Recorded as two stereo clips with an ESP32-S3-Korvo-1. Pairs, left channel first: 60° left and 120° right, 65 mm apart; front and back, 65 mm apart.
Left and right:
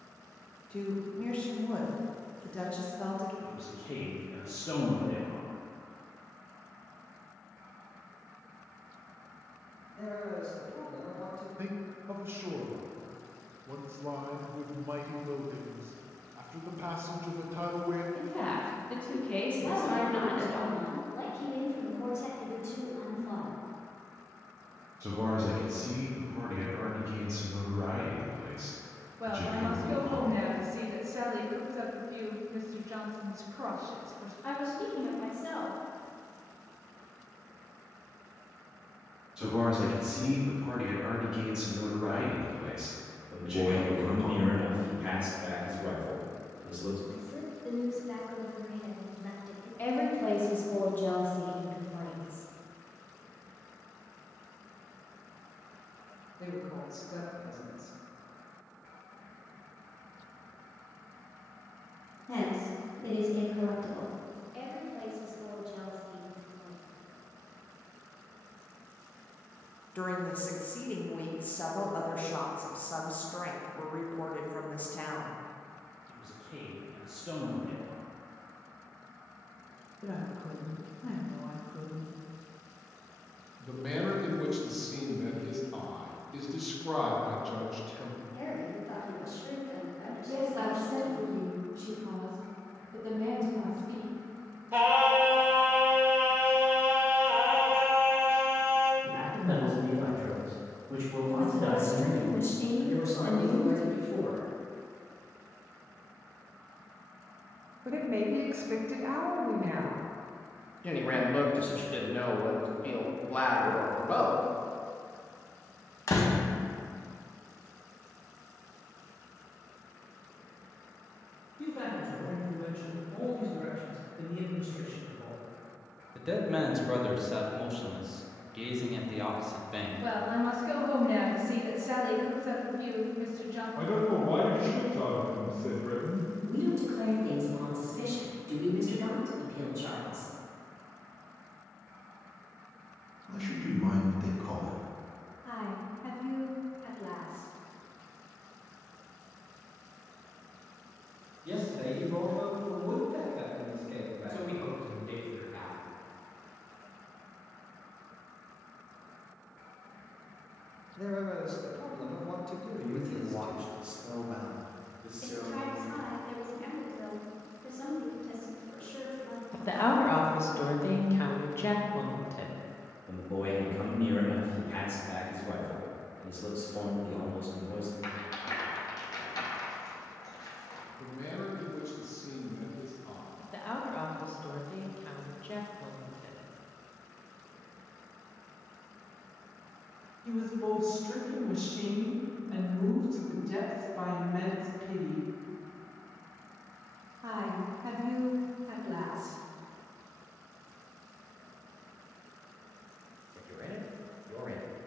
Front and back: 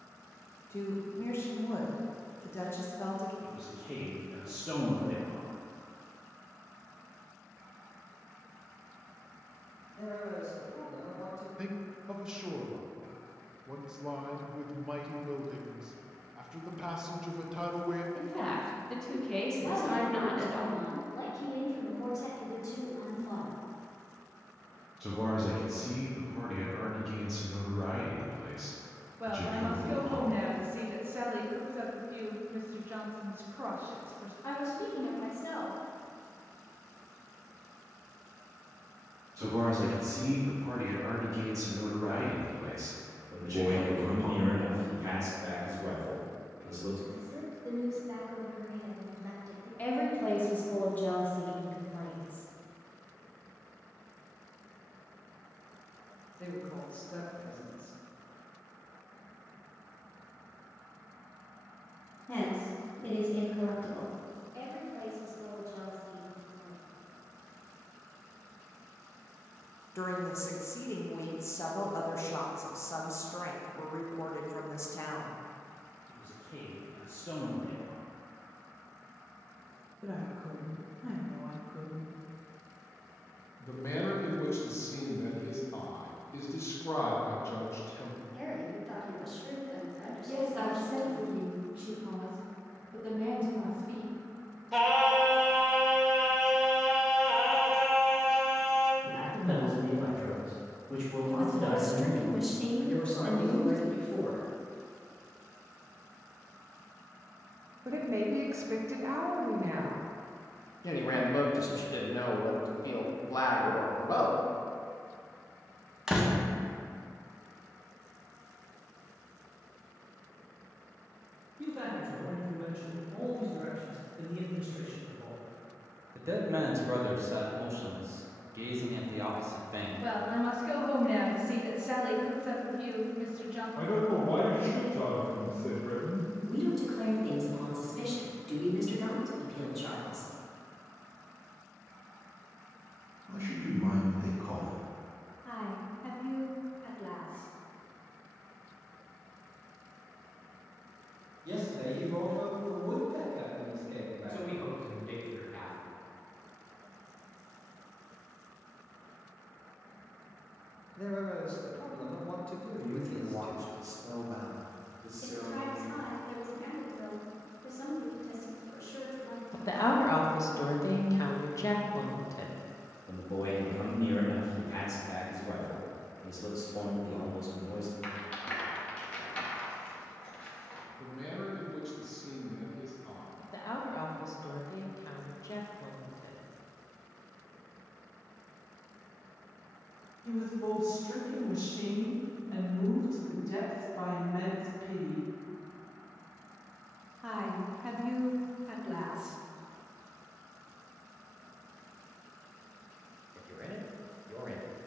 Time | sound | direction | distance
0.7 | a woman speaking | straight ahead | 0.7 m
3.4 | a man speaking | 95° left | 0.6 m
9.9 | a man speaking | 15° right | 1.9 m
11.6 | a man speaking | 105° right | 0.5 m
18.1 | a woman speaking | 65° left | 0.7 m
19.6 | a woman speaking | 20° left | 1.0 m
25.0 | a man speaking | 90° right | 0.6 m
29.2 | a woman speaking | 130° right | 0.7 m
34.4 | a woman speaking | straight ahead | 0.8 m
39.4 | a man speaking | 160° left | 1.9 m
43.3 | a man speaking | 175° left | 1.6 m
47.1 | a woman speaking | 150° left | 1.2 m
49.8 | a woman speaking | 40° left | 0.7 m
56.4 | a woman speaking | 65° left | 0.7 m
62.3 | a woman speaking | 55° left | 0.8 m
64.5 | a woman speaking | 165° left | 1.2 m
70.0 | a woman speaking | 5° left | 0.6 m
76.1 | a man speaking | 40° right | 0.5 m
80.0 | a woman speaking | 115° left | 0.7 m
83.6 | a man speaking | 30° right | 0.8 m
88.3 | a woman speaking | 90° left | 1.1 m
90.3 | a woman speaking | 110° right | 1.6 m
94.7 | singing | 90° right | 0.6 m
99.0 | a man speaking | 100° right | 1.4 m
101.3 | a woman speaking | 95° left | 0.6 m
102.8 | a man speaking | 70° left | 1.0 m
107.8 | a woman speaking | 160° right | 0.6 m
110.8 | a man speaking | 5° right | 0.6 m
116.1 | a door slam | 100° left | 0.5 m
121.6 | a man speaking | 115° left | 1.3 m
126.2 | a man speaking | 160° left | 0.6 m
130.0 | a woman speaking | 110° right | 1.4 m
133.8 | a man speaking | 15° left | 0.7 m
136.4 | a woman speaking | 85° right | 1.8 m
143.3 | a man speaking | 150° left | 1.1 m
145.4 | a woman speaking | 50° left | 0.7 m
151.4 | a man speaking | 175° left | 1.4 m
154.3 | a man speaking | 50° left | 1.1 m
161.0 | a man speaking | 5° left | 0.6 m
162.8 | a man speaking | 170° left | 0.9 m
165.2 | a woman speaking | 5° right | 1.1 m
169.5 | a woman speaking | 20° left | 0.5 m
173.1 | a man speaking | 5° left | 0.9 m
178.0 | a rattle | 70° left | 0.7 m
180.9 | a man speaking | 85° left | 0.6 m
183.4 | a woman speaking | straight ahead | 0.6 m
190.2 | a woman speaking | 20° right | 1.6 m
197.2 | a woman speaking | 100° right | 0.7 m
203.3 | a man speaking | 125° right | 0.6 m